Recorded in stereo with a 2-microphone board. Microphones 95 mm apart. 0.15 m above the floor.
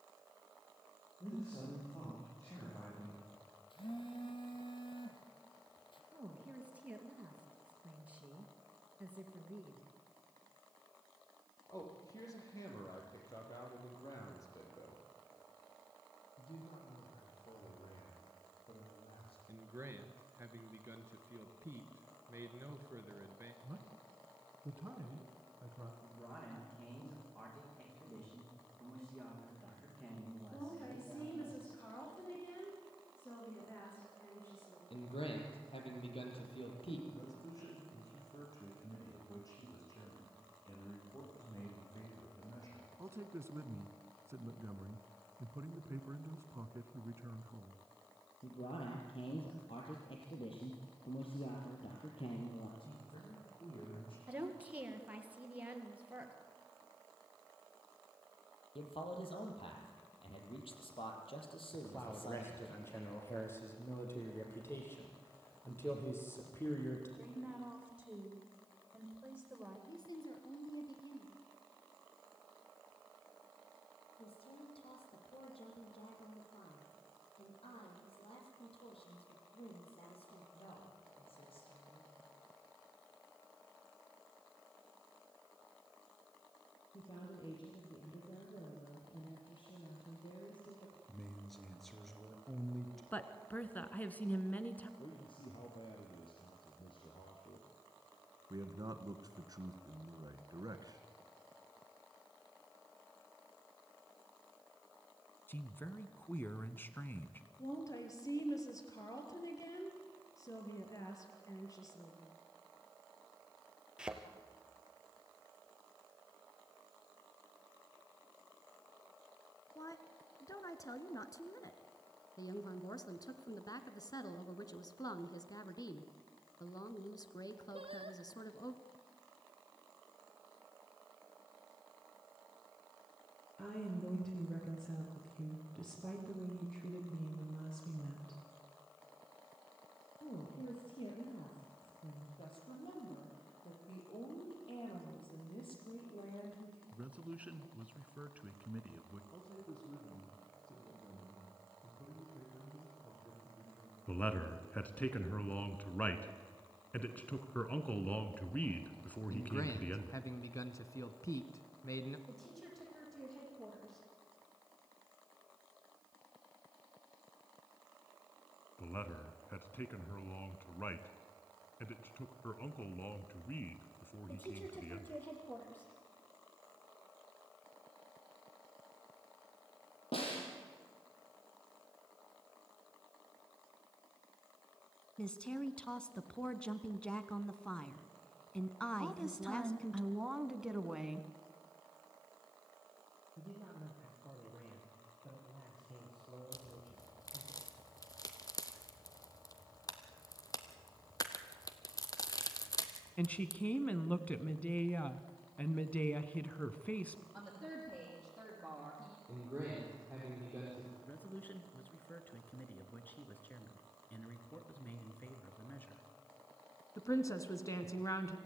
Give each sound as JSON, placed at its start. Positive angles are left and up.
{"t": 1.2, "sound": "a man speaking", "side_deg": 35, "distance_m": 9.5}
{"t": 3.7, "sound": "a phone buzzing", "side_deg": 55, "distance_m": 2.0}
{"t": 6.1, "sound": "a woman speaking", "side_deg": -15, "distance_m": 3.0}
{"t": 11.7, "sound": "a man speaking", "side_deg": 35, "distance_m": 4.5}
{"t": 16.4, "sound": "a man speaking", "side_deg": 80, "distance_m": 6.5}
{"t": 19.5, "sound": "a man speaking", "side_deg": -25, "distance_m": 2.0}
{"t": 23.6, "sound": "a man speaking", "side_deg": -20, "distance_m": 2.0}
{"t": 26.0, "sound": "a man speaking", "side_deg": 10, "distance_m": 10.0}
{"t": 30.5, "sound": "a woman speaking", "side_deg": 25, "distance_m": 10.0}
{"t": 34.9, "sound": "a man speaking", "side_deg": 70, "distance_m": 4.5}
{"t": 37.1, "sound": "a man speaking", "side_deg": 40, "distance_m": 8.5}
{"t": 43.0, "sound": "a man speaking", "side_deg": -30, "distance_m": 1.3}
{"t": 48.4, "sound": "a man speaking", "side_deg": 70, "distance_m": 3.0}
{"t": 52.8, "sound": "a man speaking", "side_deg": 65, "distance_m": 9.5}
{"t": 54.3, "sound": "a woman speaking", "side_deg": -15, "distance_m": 2.5}
{"t": 58.8, "sound": "a man speaking", "side_deg": 70, "distance_m": 4.0}
{"t": 61.7, "sound": "a man speaking", "side_deg": 25, "distance_m": 4.5}
{"t": 67.2, "sound": "a woman speaking", "side_deg": -15, "distance_m": 6.0}
{"t": 69.9, "sound": "a woman speaking", "side_deg": 45, "distance_m": 3.5}
{"t": 74.2, "sound": "a woman speaking", "side_deg": 80, "distance_m": 6.0}
{"t": 80.5, "sound": "a woman speaking", "side_deg": 75, "distance_m": 9.0}
{"t": 86.9, "sound": "a woman speaking", "side_deg": 60, "distance_m": 4.0}
{"t": 91.1, "sound": "a man speaking", "side_deg": 0, "distance_m": 3.0}
{"t": 93.1, "sound": "a woman speaking", "side_deg": 15, "distance_m": 1.5}
{"t": 95.0, "sound": "a man speaking", "side_deg": 65, "distance_m": 2.5}
{"t": 98.5, "sound": "a man speaking", "side_deg": -45, "distance_m": 1.7}
{"t": 105.5, "sound": "a man speaking", "side_deg": 20, "distance_m": 1.1}
{"t": 107.6, "sound": "a woman speaking", "side_deg": 35, "distance_m": 3.5}
{"t": 114.0, "sound": "a thud", "side_deg": -10, "distance_m": 1.8}
{"t": 119.8, "sound": "a woman speaking", "side_deg": 35, "distance_m": 1.3}
{"t": 122.4, "sound": "a woman speaking", "side_deg": 40, "distance_m": 1.4}
{"t": 127.7, "sound": "singing", "side_deg": -80, "distance_m": 1.2}
{"t": 133.6, "sound": "a woman speaking", "side_deg": 10, "distance_m": 4.0}
{"t": 140.2, "sound": "a woman speaking", "side_deg": 70, "distance_m": 3.5}
{"t": 142.4, "sound": "a woman speaking", "side_deg": 65, "distance_m": 5.5}
{"t": 146.9, "sound": "a man speaking", "side_deg": -15, "distance_m": 1.4}
{"t": 149.3, "sound": "a man speaking", "side_deg": 10, "distance_m": 6.5}
{"t": 154.1, "sound": "a man speaking", "side_deg": 15, "distance_m": 1.4}
{"t": 159.3, "sound": "a man speaking", "side_deg": 35, "distance_m": 1.2}
{"t": 162.3, "sound": "a woman speaking", "side_deg": 5, "distance_m": 8.0}
{"t": 168.8, "sound": "a man speaking", "side_deg": 20, "distance_m": 1.2}
{"t": 174.3, "sound": "a woman speaking", "side_deg": 20, "distance_m": 4.5}
{"t": 180.1, "sound": "a snare drum", "side_deg": 75, "distance_m": 5.0}
{"t": 185.2, "sound": "a woman speaking", "side_deg": 10, "distance_m": 1.1}
{"t": 189.0, "sound": "a woman speaking", "side_deg": -5, "distance_m": 1.1}
{"t": 193.4, "sound": "a man speaking", "side_deg": 0, "distance_m": 3.5}
{"t": 196.5, "sound": "a crack", "side_deg": 40, "distance_m": 1.1}
{"t": 203.2, "sound": "a woman speaking", "side_deg": 15, "distance_m": 1.1}
{"t": 207.3, "sound": "a woman speaking", "side_deg": 0, "distance_m": 7.0}
{"t": 209.3, "sound": "a man speaking", "side_deg": -15, "distance_m": 5.5}
{"t": 211.0, "sound": "a man speaking", "side_deg": 20, "distance_m": 2.0}
{"t": 217.0, "sound": "a woman speaking", "side_deg": 35, "distance_m": 1.5}